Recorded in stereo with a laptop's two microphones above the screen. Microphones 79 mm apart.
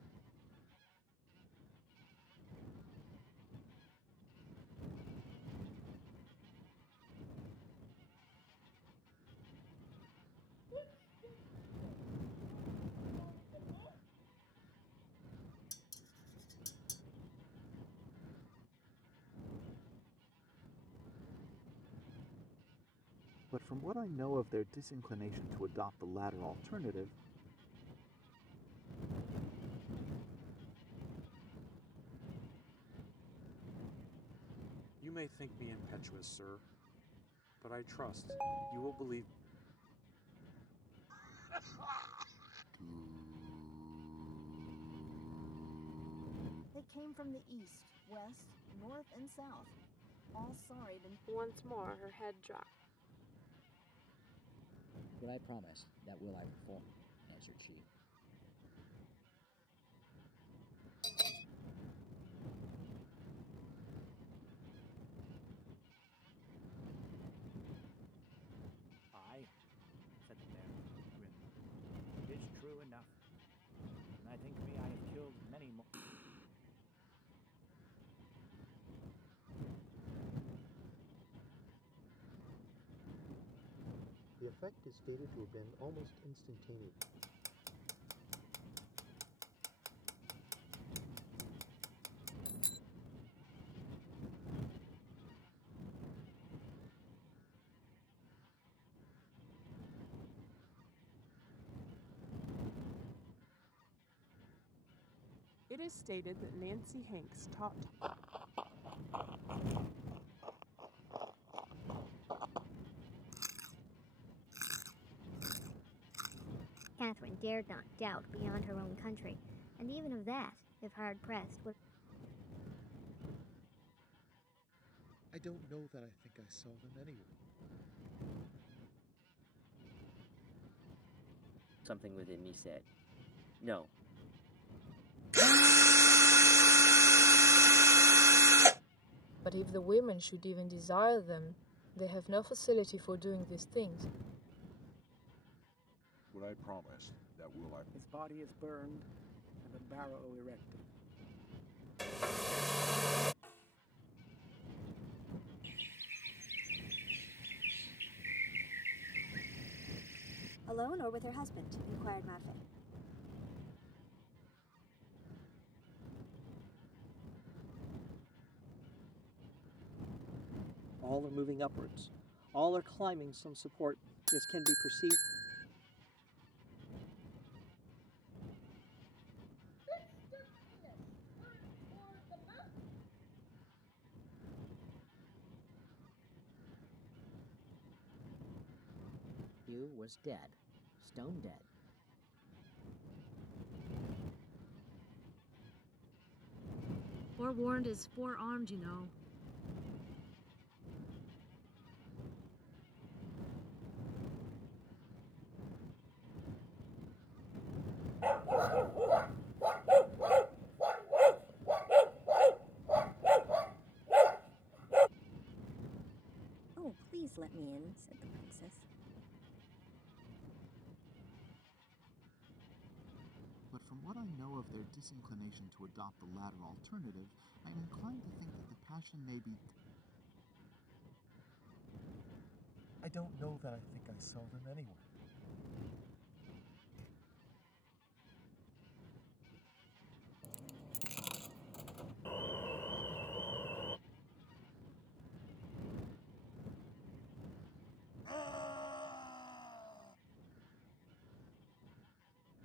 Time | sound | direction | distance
10.7 | a shout | 65° left (ahead or behind) | ?
15.7 | dishes clattering | 50° left (ahead or behind) | ?
23.5 | a man speaking | 40° right (ahead or behind) | ?
35.0 | a man speaking | 50° left (ahead or behind) | ?
38.3 | a ringtone | 15° right (ahead or behind) | ?
41.1 | a cough | 50° right (ahead or behind) | ?
42.7 | singing | 65° right (ahead or behind) | ?
46.7 | a woman speaking | 55° left (ahead or behind) | ?
51.3 | a woman speaking | 15° left (ahead or behind) | ?
55.2 | a man speaking | 85° left | ?
61.0 | a bell | 65° left (ahead or behind) | ?
69.1 | a man speaking | 20° right (ahead or behind) | ?
75.9 | a pop | 20° right (ahead or behind) | ?
84.4 | a man speaking | 80° right | ?
87.0 | ticking | 45° right (ahead or behind) | ?
92.5 | a bicycle bell | 85° left | ?
105.7 | a woman speaking | 45° right (ahead or behind) | ?
108.0 | running footsteps | 10° right (ahead or behind) | ?
113.3 | chewing | 45° right (ahead or behind) | ?
117.0 | a woman speaking | 30° left (ahead or behind) | ?
125.3 | a man speaking | 10° right (ahead or behind) | ?
131.8 | a man speaking | 20° right (ahead or behind) | ?
135.3 | a drill | 40° right (ahead or behind) | ?
139.4 | a woman speaking | 70° left (ahead or behind) | ?
146.3 | a man speaking | 50° left (ahead or behind) | ?
147.9 | a man speaking | 30° right (ahead or behind) | ?
152.0 | a hair dryer | centre (ahead or behind) | ?
153.4 | a snare drum | 30° left (ahead or behind) | ?
155.6 | a bird | 35° right (ahead or behind) | ?
160.7 | a woman speaking | 75° left (ahead or behind) | ?
171.0 | a man speaking | 75° right (ahead or behind) | ?
174.3 | a buzzer | 55° right (ahead or behind) | ?
179.9 | a shout | 50° left (ahead or behind) | ?
189.7 | a man speaking | 50° right (ahead or behind) | ?
197.4 | a woman speaking | 10° right (ahead or behind) | ?
208.2 | a dog barking | 25° right (ahead or behind) | ?
216.8 | a woman speaking | 35° right (ahead or behind) | ?
223.7 | a man speaking | 65° right (ahead or behind) | ?
233.0 | a man speaking | 35° left (ahead or behind) | ?
237.0 | a door slam | 40° left (ahead or behind) | ?
240.4 | a dropped coin | centre (ahead or behind) | ?
242.2 | an alarm | 30° left (ahead or behind) | ?
248.2 | a shout | 90° left | ?